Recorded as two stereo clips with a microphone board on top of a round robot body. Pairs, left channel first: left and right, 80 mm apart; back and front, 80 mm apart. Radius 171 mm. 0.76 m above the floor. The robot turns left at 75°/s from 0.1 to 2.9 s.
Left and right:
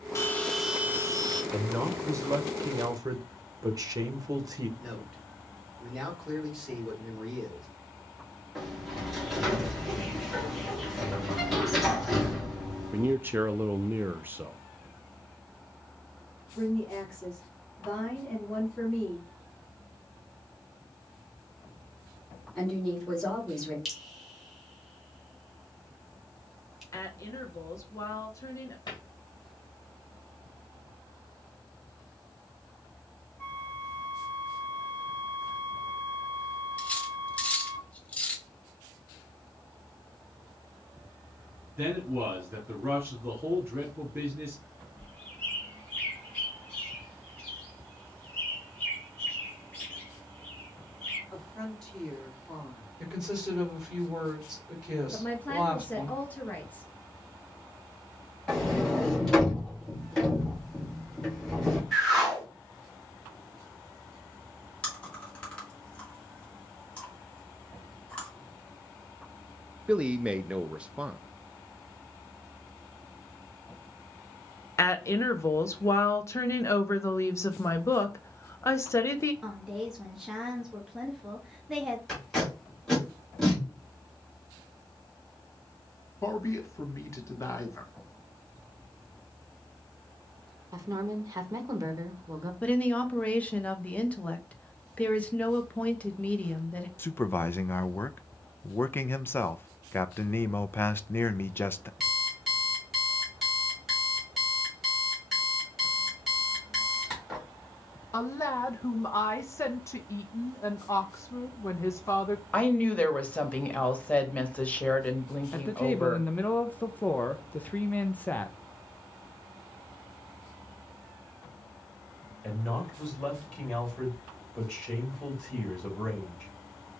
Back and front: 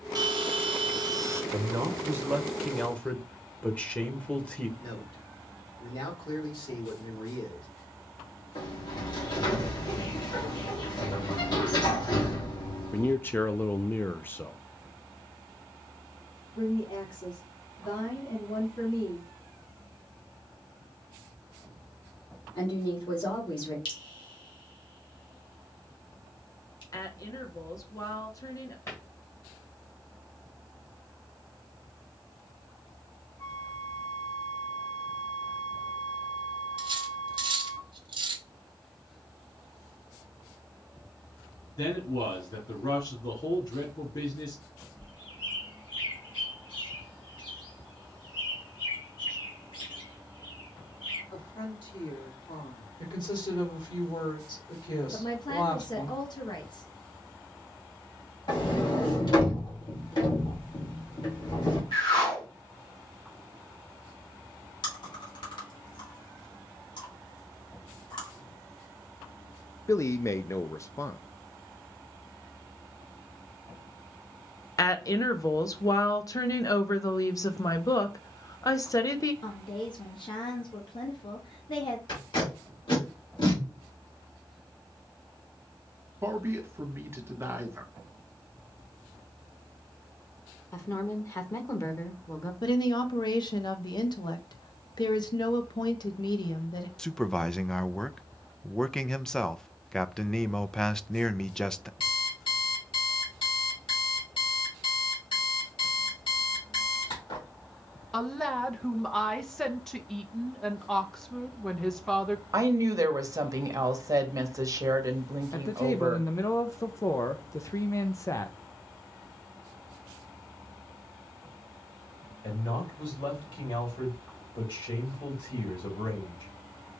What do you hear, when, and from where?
0.1 s a bell: 35° left, 0.6 m; by 1.4 s 60° right, 0.6 m
1.5 s a man speaking: 10° right, 1.0 m; by 4.7 s 110° right, 1.0 m
4.8 s a man speaking: 170° right, 2.5 m
8.6 s a sliding door: straight behind, 2 m
12.9 s a man speaking: 135° right, 0.5 m
16.6 s a woman speaking: 175° left, 2.5 m
22.6 s a woman speaking: 175° left, 3.5 m
23.9 s dripping: 175° right, 2.0 m
26.9 s a woman speaking: 140° left, 1.6 m
28.9 s a cupboard door: 125° left, 1.6 m
33.4 s a flute: 160° left, 3 m
36.8 s cutlery clinking: 15° left, 0.7 m
41.8 s a man speaking: 150° right, 2.5 m
45.0 s a bird: 165° left, 2.5 m
51.3 s a woman speaking: 175° left, 2.5 m
53.0 s a woman speaking: 170° right, 2.5 m
55.1 s a woman speaking: 160° left, 1.7 m
58.5 s a sliding door: 175° left, 2.5 m
61.9 s a whoosh: straight behind, 2.5 m
64.8 s chewing: 165° left, 2.5 m
69.9 s a man speaking: 160° right, 0.5 m
74.8 s a woman speaking: 140° left, 0.8 m
79.4 s a woman speaking: 175° right, 1.1 m
82.1 s tape being pulled: 175° left, 3 m
86.2 s a man speaking: 50° left, 1.5 m
90.7 s a woman speaking: 135° right, 1.0 m
92.6 s a woman speaking: 160° left, 1.0 m
97.0 s a man speaking: 105° left, 0.6 m
102.0 s an alarm clock: 175° right, 3 m
108.1 s a woman speaking: 100° left, 0.9 m
112.5 s a woman speaking: 25° left, 1.2 m
115.5 s a man speaking: 155° left, 0.6 m
122.4 s a man speaking: 175° left, 3.5 m